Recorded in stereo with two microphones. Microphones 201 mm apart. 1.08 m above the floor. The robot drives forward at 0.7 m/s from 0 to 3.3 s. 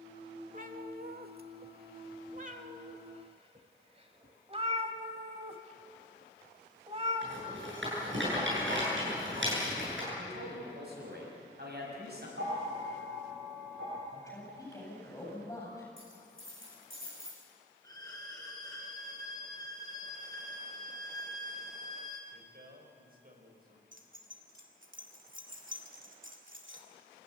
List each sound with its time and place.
0.5 s a cat meowing: 40° right (ahead or behind), 1.2 m; by 7.9 s 30° right (ahead or behind), 1.7 m
7.2 s a rattle: 65° right (ahead or behind), 10 m
10.2 s a man speaking: 55° right (ahead or behind), 6.5 m
12.4 s a bell: 75° right (ahead or behind), 9.5 m
14.1 s a man speaking: 15° left (ahead or behind), 8 m
16.0 s a dropped coin: 75° right (ahead or behind), 8 m
17.8 s a violin: 20° left (ahead or behind), 4 m
22.3 s a man speaking: 50° right (ahead or behind), 5 m
23.9 s keys jangling: 70° right (ahead or behind), 2.5 m